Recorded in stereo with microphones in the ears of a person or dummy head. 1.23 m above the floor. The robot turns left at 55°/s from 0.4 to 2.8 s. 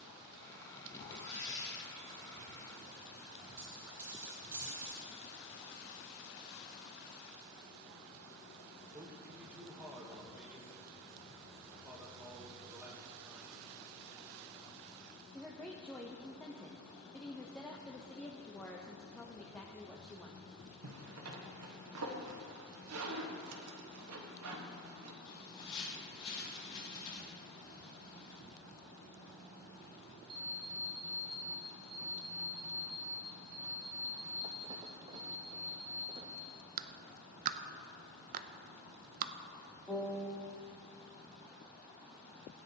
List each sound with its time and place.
0.9 s a whoosh: 145° left, 1.0 m; by 1.9 s 90° left, 1.0 m
3.6 s a dropped coin: 10° right (ahead or behind), 4.5 m
8.9 s a man speaking: 5° right (ahead or behind), 1.6 m
15.3 s a woman speaking: 5° left (ahead or behind), 0.7 m
20.8 s a zipper: 90° right, 1.4 m
25.2 s a bird: 30° left (ahead or behind), 3.5 m
30.3 s an alarm clock: 20° right (ahead or behind), 0.6 m
36.8 s a clap: 45° right (ahead or behind), 0.5 m
39.9 s a piano: 5° right (ahead or behind), 1.5 m